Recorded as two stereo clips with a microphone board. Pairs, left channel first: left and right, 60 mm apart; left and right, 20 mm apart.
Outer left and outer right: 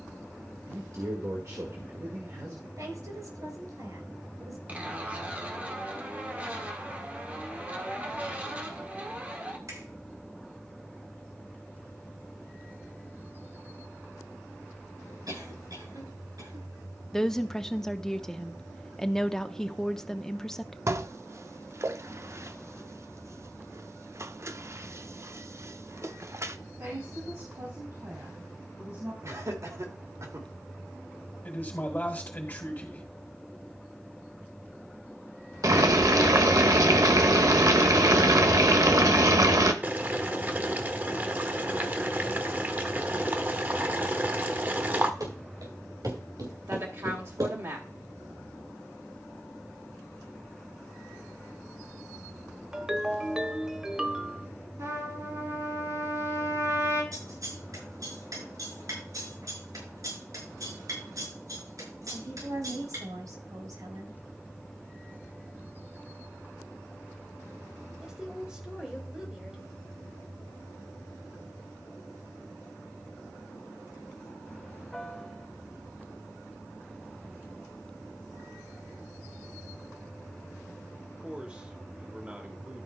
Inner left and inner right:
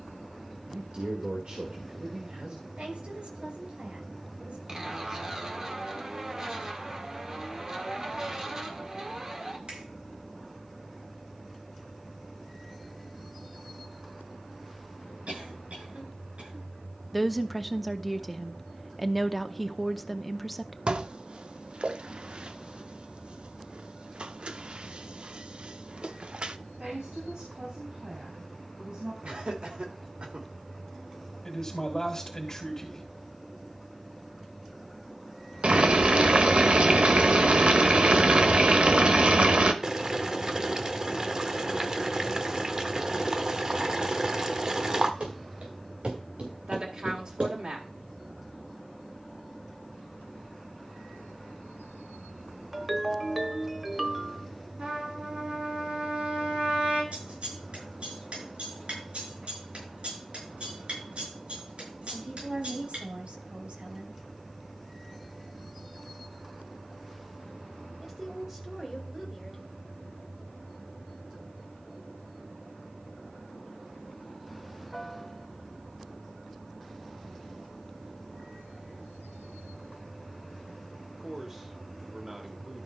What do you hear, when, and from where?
0.7 s a man speaking: 60° right (ahead or behind), 1.7 m
2.8 s a woman speaking: 65° right (ahead or behind), 3.5 m
4.7 s a zipper: 30° right (ahead or behind), 1.7 m
9.7 s a finger snap: 65° right (ahead or behind), 3.5 m
15.3 s a cough: 85° right, 8 m
17.1 s a woman speaking: 5° left (ahead or behind), 0.6 m
20.9 s dishes clattering: 50° right (ahead or behind), 0.5 m
26.8 s a woman speaking: 60° right (ahead or behind), 3.5 m
29.2 s laughter: 60° right (ahead or behind), 2.5 m
31.4 s a man speaking: 25° left (ahead or behind), 3 m
35.6 s boiling: 75° right (ahead or behind), 1.1 m
39.8 s boiling: 30° right (ahead or behind), 1.0 m
45.2 s running footsteps: 85° right, 5 m; by 47.6 s 70° right (ahead or behind), 3 m
46.7 s a woman speaking: 55° right (ahead or behind), 1.4 m
52.7 s a ringtone: 10° right (ahead or behind), 0.9 m
54.8 s a trumpet: 60° right (ahead or behind), 5.5 m
57.1 s scissors: 70° right (ahead or behind), 6 m
62.0 s a woman speaking: 80° right, 4 m
68.0 s a woman speaking: 15° right (ahead or behind), 2 m
74.9 s a piano: 5° left (ahead or behind), 0.9 m
81.2 s a man speaking: 25° right (ahead or behind), 1.4 m